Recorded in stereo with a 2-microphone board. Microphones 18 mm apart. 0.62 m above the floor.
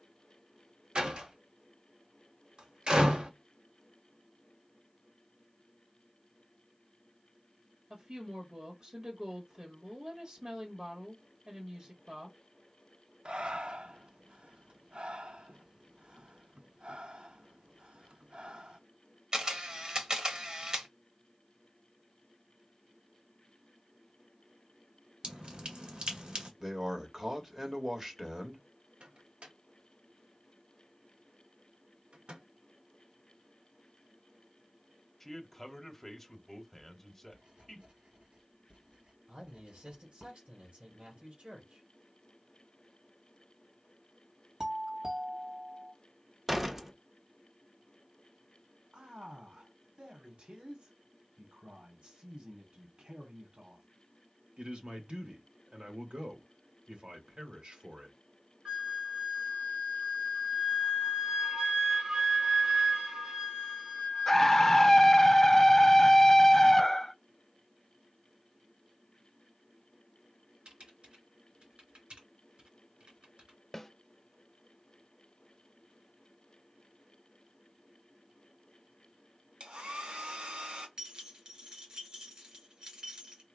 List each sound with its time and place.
0.9 s a door slam: 55° right (ahead or behind), 1.5 m
7.9 s a woman speaking: 40° right (ahead or behind), 1.3 m
13.2 s breathing: 60° right (ahead or behind), 0.6 m
19.3 s a camera shutter: 40° right (ahead or behind), 1.4 m
25.2 s dripping: 55° right (ahead or behind), 1.6 m
26.6 s a man speaking: 15° right (ahead or behind), 1.4 m
29.0 s a microwave: 70° right (ahead or behind), 1.2 m
35.2 s a man speaking: 15° left (ahead or behind), 1.1 m
36.8 s writing: 55° right (ahead or behind), 3 m
39.3 s a man speaking: 65° right (ahead or behind), 3.5 m
44.6 s a doorbell: 35° right (ahead or behind), 1.7 m
46.5 s a door slam: 10° right (ahead or behind), 0.8 m
48.9 s a man speaking: 60° right (ahead or behind), 1.5 m
54.6 s a man speaking: 65° right (ahead or behind), 1.7 m
58.6 s a flute: 55° right (ahead or behind), 1.8 m
64.3 s a scream: 25° left (ahead or behind), 0.6 m
70.7 s typing on a keyboard: 75° right (ahead or behind), 3.5 m
73.7 s a snare drum: 15° left (ahead or behind), 0.8 m
79.6 s a hair dryer: 80° right, 1.4 m
81.0 s keys jangling: 45° right (ahead or behind), 2.5 m